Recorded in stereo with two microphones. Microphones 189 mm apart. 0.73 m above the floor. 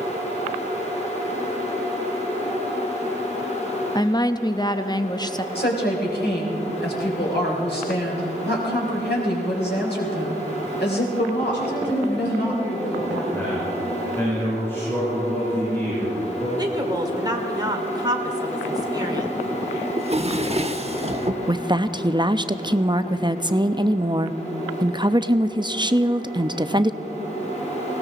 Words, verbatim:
My mind me that of anguish such. Such I became, as people are who stand, not comprehending what is answered them, as if the mocked and know not. And short below the ear. Linkables were not beyond the compass of his experience. With that, he lashed at King Mark without saying any more, and covered him with his shield and defended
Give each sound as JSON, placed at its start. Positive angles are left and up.
{"t": 4.0, "sound": "a woman speaking", "side_deg": 20, "distance_m": 0.6}
{"t": 5.5, "sound": "a woman speaking", "side_deg": 65, "distance_m": 4.0}
{"t": 11.5, "sound": "a woman speaking", "side_deg": 65, "distance_m": 7.0}
{"t": 13.3, "sound": "a man speaking", "side_deg": 15, "distance_m": 6.0}
{"t": 16.6, "sound": "a woman speaking", "side_deg": -20, "distance_m": 2.0}
{"t": 20.0, "sound": "a drawer", "side_deg": -35, "distance_m": 0.8}
{"t": 21.5, "sound": "a woman speaking", "side_deg": -25, "distance_m": 0.5}